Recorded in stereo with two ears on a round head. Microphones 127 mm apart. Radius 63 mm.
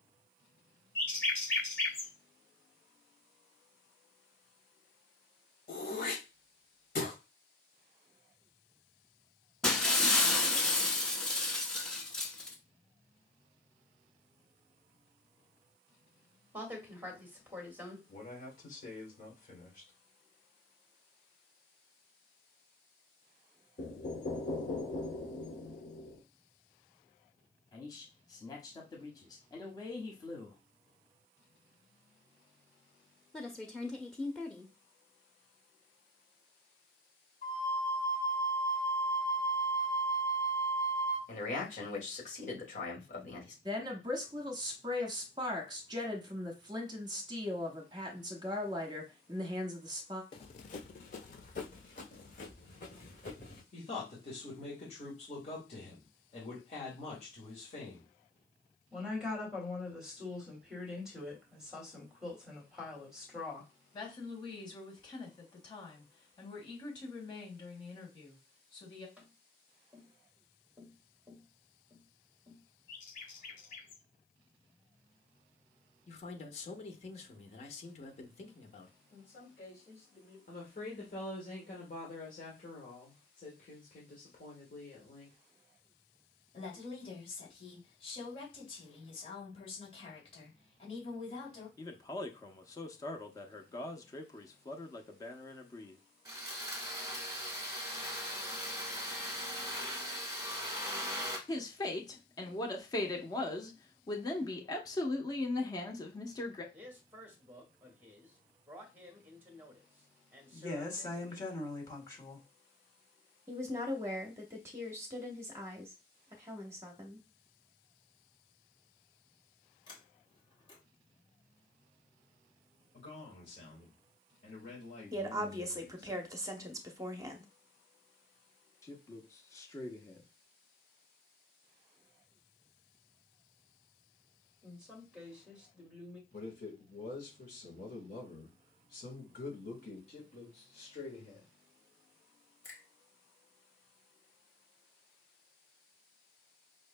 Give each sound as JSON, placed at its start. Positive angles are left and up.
{"t": 0.9, "sound": "a bird", "side_deg": 15, "distance_m": 1.7}
{"t": 5.7, "sound": "throat clearing", "side_deg": 70, "distance_m": 2.0}
{"t": 9.6, "sound": "breaking glass", "side_deg": 5, "distance_m": 0.8}
{"t": 16.5, "sound": "a woman speaking", "side_deg": -15, "distance_m": 1.4}
{"t": 18.1, "sound": "a man speaking", "side_deg": 55, "distance_m": 2.5}
{"t": 23.8, "sound": "knocking", "side_deg": 65, "distance_m": 1.7}
{"t": 27.7, "sound": "a man speaking", "side_deg": 25, "distance_m": 1.0}
{"t": 33.3, "sound": "a woman speaking", "side_deg": 0, "distance_m": 0.6}
{"t": 37.4, "sound": "a flute", "side_deg": 65, "distance_m": 3.5}
{"t": 41.3, "sound": "a man speaking", "side_deg": 55, "distance_m": 1.9}
{"t": 43.6, "sound": "a woman speaking", "side_deg": -30, "distance_m": 1.0}
{"t": 50.3, "sound": "running footsteps", "side_deg": 40, "distance_m": 0.6}
{"t": 53.7, "sound": "a man speaking", "side_deg": 45, "distance_m": 1.5}
{"t": 58.9, "sound": "a woman speaking", "side_deg": 0, "distance_m": 1.5}
{"t": 63.9, "sound": "a woman speaking", "side_deg": 30, "distance_m": 1.7}
{"t": 69.2, "sound": "tapping", "side_deg": -10, "distance_m": 1.5}
{"t": 72.9, "sound": "a bird", "side_deg": 60, "distance_m": 1.2}
{"t": 76.1, "sound": "a man speaking", "side_deg": 45, "distance_m": 0.9}
{"t": 79.1, "sound": "a woman speaking", "side_deg": 55, "distance_m": 2.5}
{"t": 80.5, "sound": "a woman speaking", "side_deg": 60, "distance_m": 1.3}
{"t": 86.5, "sound": "a woman speaking", "side_deg": 40, "distance_m": 2.0}
{"t": 91.8, "sound": "a man speaking", "side_deg": 20, "distance_m": 0.6}
{"t": 96.2, "sound": "sawing", "side_deg": -20, "distance_m": 1.3}
{"t": 101.5, "sound": "a woman speaking", "side_deg": 25, "distance_m": 0.8}
{"t": 106.7, "sound": "a man speaking", "side_deg": -15, "distance_m": 1.3}
{"t": 110.5, "sound": "a woman speaking", "side_deg": 25, "distance_m": 1.6}
{"t": 113.5, "sound": "a woman speaking", "side_deg": -20, "distance_m": 0.9}
{"t": 119.9, "sound": "a sliding door", "side_deg": 30, "distance_m": 1.6}
{"t": 122.9, "sound": "a man speaking", "side_deg": 50, "distance_m": 3.5}
{"t": 125.1, "sound": "a woman speaking", "side_deg": -25, "distance_m": 0.7}
{"t": 128.8, "sound": "a man speaking", "side_deg": 20, "distance_m": 0.9}
{"t": 134.6, "sound": "a woman speaking", "side_deg": -5, "distance_m": 1.5}
{"t": 136.3, "sound": "a man speaking", "side_deg": 65, "distance_m": 3.0}
{"t": 140.1, "sound": "a man speaking", "side_deg": 45, "distance_m": 1.8}
{"t": 142.6, "sound": "a finger snap", "side_deg": 20, "distance_m": 1.4}